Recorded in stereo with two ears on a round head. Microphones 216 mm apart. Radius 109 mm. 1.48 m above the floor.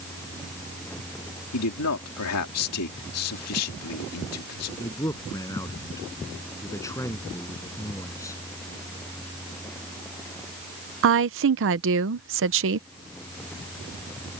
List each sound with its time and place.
1.5 s a man speaking: 65° left (ahead or behind)
4.8 s a man speaking: 10° left (ahead or behind)
11.0 s a woman speaking: 55° right (ahead or behind)